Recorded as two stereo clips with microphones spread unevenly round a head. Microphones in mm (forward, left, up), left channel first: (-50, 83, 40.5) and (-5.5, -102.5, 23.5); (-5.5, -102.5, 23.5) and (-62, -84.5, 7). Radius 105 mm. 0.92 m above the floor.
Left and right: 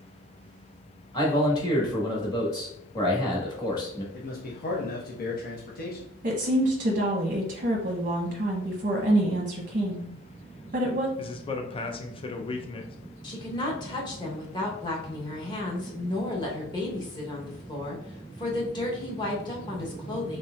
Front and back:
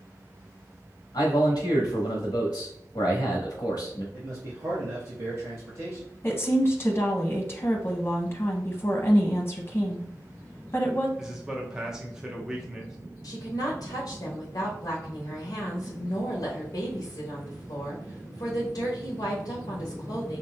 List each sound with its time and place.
1.1 s a man speaking: 30° left, 1.1 m
4.1 s a man speaking: 140° left, 0.9 m
6.2 s a woman speaking: 75° right, 0.7 m
11.2 s a man speaking: 145° left, 0.5 m
13.2 s a woman speaking: 35° left, 0.9 m